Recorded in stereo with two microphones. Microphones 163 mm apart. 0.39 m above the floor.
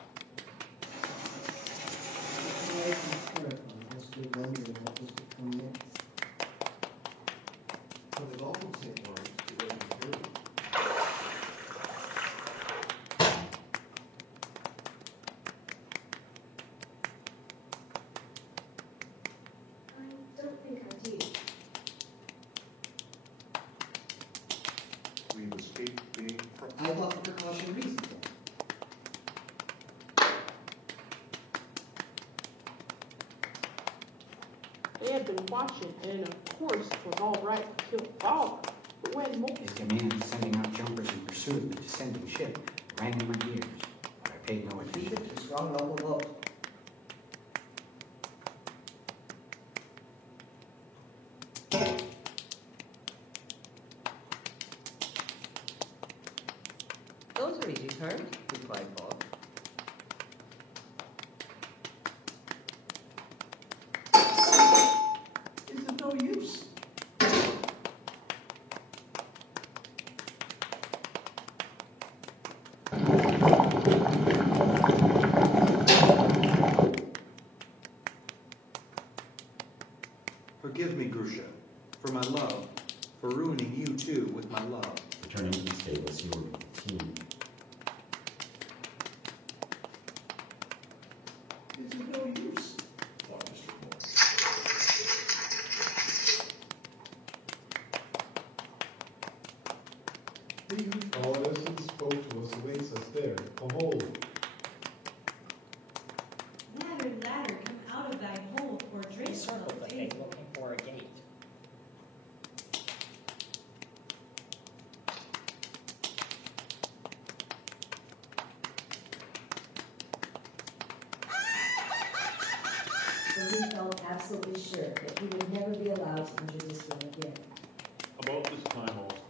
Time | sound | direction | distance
0.8 | keys jangling | 65° left (ahead or behind) | 4 m
2.4 | a man speaking | 60° left (ahead or behind) | 3 m
8.2 | a man speaking | 65° left (ahead or behind) | 4.5 m
10.6 | a splash | 10° right (ahead or behind) | 1.3 m
13.2 | knocking | 30° left (ahead or behind) | 0.8 m
19.9 | a woman speaking | 60° left (ahead or behind) | 2.0 m
25.3 | a man speaking | 20° right (ahead or behind) | 1.1 m
26.8 | a man speaking | 75° left (ahead or behind) | 4.5 m
30.2 | a clap | 25° left (ahead or behind) | 0.9 m
35.0 | a woman speaking | 25° right (ahead or behind) | 1.0 m
39.6 | a man speaking | 10° right (ahead or behind) | 1.3 m
44.8 | a man speaking | 25° left (ahead or behind) | 1.8 m
51.7 | a clunk | 20° right (ahead or behind) | 1.0 m
57.4 | a man speaking | 5° left (ahead or behind) | 1.2 m
64.1 | a doorbell | 20° right (ahead or behind) | 1.2 m
65.7 | a man speaking | 10° right (ahead or behind) | 2.5 m
67.2 | a door slam | 75° left (ahead or behind) | 2.5 m
72.9 | boiling | centre (ahead or behind) | 0.7 m
75.9 | a snare drum | 90° left | 3.5 m
80.6 | a man speaking | 25° left (ahead or behind) | 1.3 m
85.2 | a man speaking | 35° right (ahead or behind) | 1.8 m
91.8 | a man speaking | 65° left (ahead or behind) | 4 m
94.0 | scissors | 15° left (ahead or behind) | 1.1 m
100.7 | a man speaking | 45° left (ahead or behind) | 3 m
106.7 | a woman speaking | 75° left (ahead or behind) | 4 m
109.2 | a man speaking | 45° left (ahead or behind) | 1.2 m
115.1 | a camera shutter | 5° left (ahead or behind) | 1.7 m
121.3 | laughter | 15° left (ahead or behind) | 0.9 m
123.3 | a woman speaking | 45° left (ahead or behind) | 1.8 m
128.2 | a man speaking | 35° right (ahead or behind) | 1.3 m